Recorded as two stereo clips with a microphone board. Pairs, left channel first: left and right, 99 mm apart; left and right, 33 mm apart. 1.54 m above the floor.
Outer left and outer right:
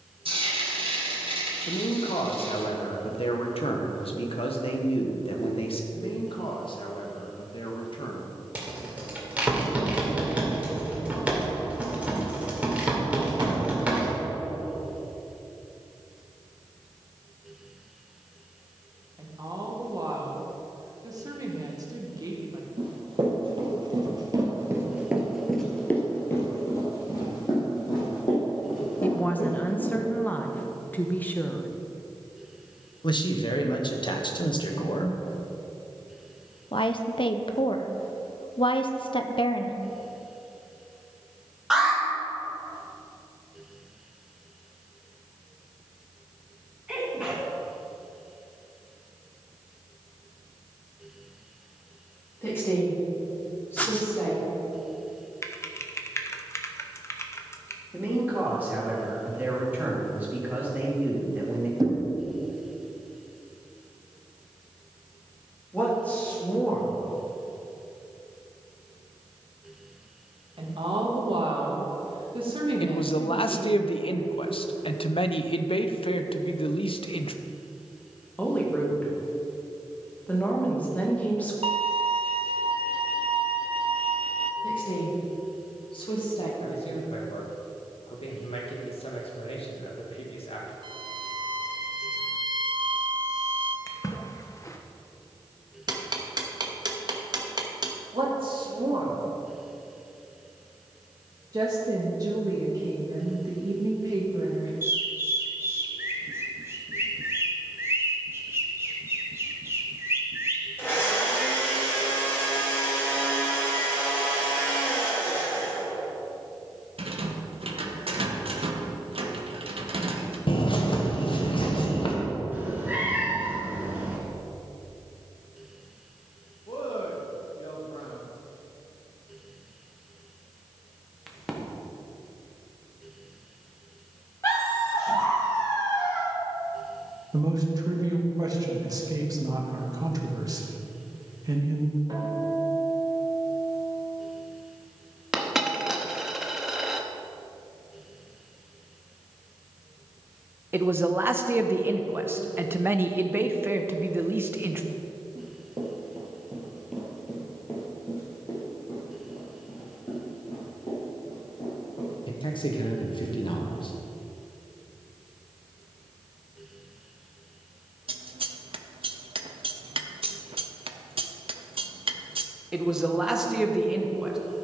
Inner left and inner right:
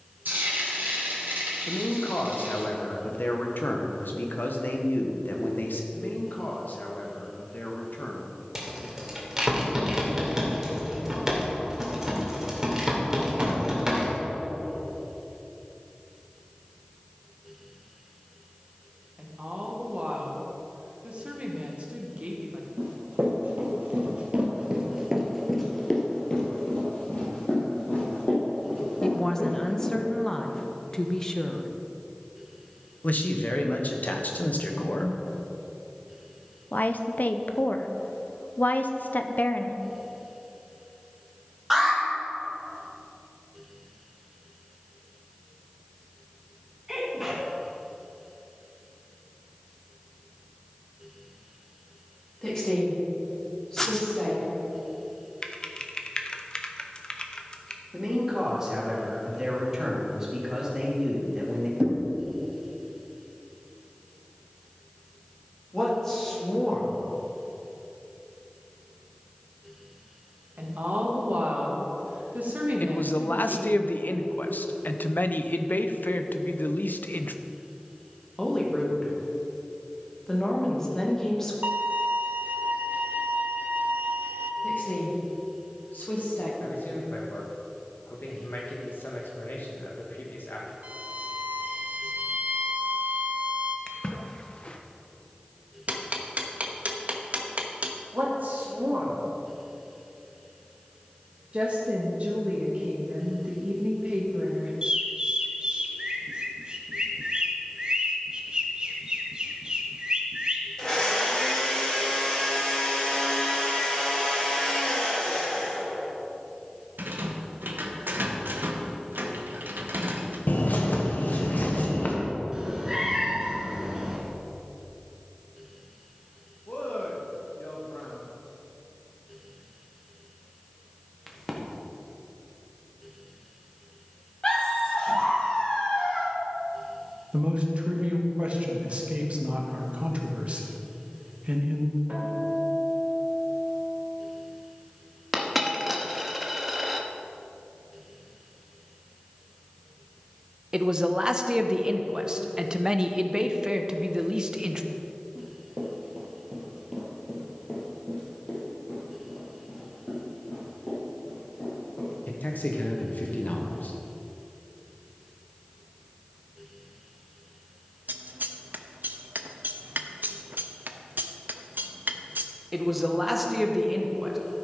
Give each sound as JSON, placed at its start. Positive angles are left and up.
{"t": 0.2, "sound": "frying", "side_deg": -70, "distance_m": 3.5}
{"t": 1.7, "sound": "a man speaking", "side_deg": 75, "distance_m": 1.3}
{"t": 5.9, "sound": "a man speaking", "side_deg": 60, "distance_m": 1.6}
{"t": 8.6, "sound": "a rattle", "side_deg": -15, "distance_m": 2.0}
{"t": 13.4, "sound": "a door slam", "side_deg": -45, "distance_m": 1.8}
{"t": 19.2, "sound": "a woman speaking", "side_deg": -40, "distance_m": 1.8}
{"t": 22.8, "sound": "running footsteps", "side_deg": -65, "distance_m": 3.5}
{"t": 29.0, "sound": "a woman speaking", "side_deg": 20, "distance_m": 0.9}
{"t": 33.0, "sound": "a man speaking", "side_deg": 55, "distance_m": 1.1}
{"t": 36.7, "sound": "a woman speaking", "side_deg": 60, "distance_m": 0.7}
{"t": 41.7, "sound": "an alarm", "side_deg": -5, "distance_m": 3.5}
{"t": 46.9, "sound": "a sneeze", "side_deg": -15, "distance_m": 3.5}
{"t": 52.4, "sound": "a woman speaking", "side_deg": 25, "distance_m": 3.0}
{"t": 53.8, "sound": "writing", "side_deg": 15, "distance_m": 1.1}
{"t": 55.4, "sound": "typing on a keyboard", "side_deg": 30, "distance_m": 0.8}
{"t": 57.9, "sound": "a man speaking", "side_deg": -15, "distance_m": 3.0}
{"t": 61.8, "sound": "a thud", "side_deg": -40, "distance_m": 3.5}
{"t": 65.7, "sound": "a man speaking", "side_deg": 15, "distance_m": 2.5}
{"t": 70.6, "sound": "a woman speaking", "side_deg": -65, "distance_m": 2.0}
{"t": 72.8, "sound": "a man speaking", "side_deg": 70, "distance_m": 0.6}
{"t": 78.4, "sound": "a woman speaking", "side_deg": 15, "distance_m": 1.9}
{"t": 81.6, "sound": "a violin", "side_deg": -80, "distance_m": 0.8}
{"t": 84.6, "sound": "a woman speaking", "side_deg": 60, "distance_m": 1.9}
{"t": 86.6, "sound": "a man speaking", "side_deg": 85, "distance_m": 2.0}
{"t": 90.8, "sound": "a violin", "side_deg": -55, "distance_m": 1.0}
{"t": 93.9, "sound": "a splash", "side_deg": 35, "distance_m": 0.8}
{"t": 95.9, "sound": "ticking", "side_deg": -45, "distance_m": 1.0}
{"t": 98.1, "sound": "a man speaking", "side_deg": -65, "distance_m": 3.0}
{"t": 101.5, "sound": "a woman speaking", "side_deg": -40, "distance_m": 1.4}
{"t": 104.8, "sound": "a bird", "side_deg": -25, "distance_m": 1.5}
{"t": 110.8, "sound": "a blender", "side_deg": 20, "distance_m": 3.0}
{"t": 117.0, "sound": "a rattle", "side_deg": -75, "distance_m": 1.0}
{"t": 120.5, "sound": "a bird", "side_deg": 60, "distance_m": 1.2}
{"t": 122.5, "sound": "a cat meowing", "side_deg": -15, "distance_m": 1.8}
{"t": 126.7, "sound": "a man speaking", "side_deg": 60, "distance_m": 2.5}
{"t": 131.3, "sound": "a crack", "side_deg": 0, "distance_m": 1.4}
{"t": 134.4, "sound": "laughter", "side_deg": 30, "distance_m": 4.0}
{"t": 137.3, "sound": "a man speaking", "side_deg": -40, "distance_m": 1.5}
{"t": 142.1, "sound": "a guitar", "side_deg": -45, "distance_m": 2.0}
{"t": 145.3, "sound": "a dropped coin", "side_deg": -5, "distance_m": 0.9}
{"t": 150.7, "sound": "a man speaking", "side_deg": -25, "distance_m": 0.8}
{"t": 155.3, "sound": "running footsteps", "side_deg": -50, "distance_m": 2.5}
{"t": 162.3, "sound": "a man speaking", "side_deg": 60, "distance_m": 1.3}
{"t": 168.1, "sound": "scissors", "side_deg": -70, "distance_m": 0.6}
{"t": 172.7, "sound": "a man speaking", "side_deg": -5, "distance_m": 1.0}